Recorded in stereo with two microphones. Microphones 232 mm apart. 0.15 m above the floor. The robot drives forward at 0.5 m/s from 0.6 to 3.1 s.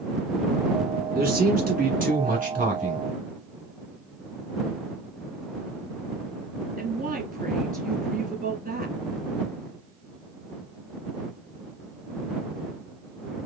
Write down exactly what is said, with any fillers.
There seems to be too much talking. And why, pray, do you grieve about that?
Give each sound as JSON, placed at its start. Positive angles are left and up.
{"t": 1.1, "sound": "a man speaking", "side_deg": -40, "distance_m": 1.9}
{"t": 6.8, "sound": "a woman speaking", "side_deg": -35, "distance_m": 1.7}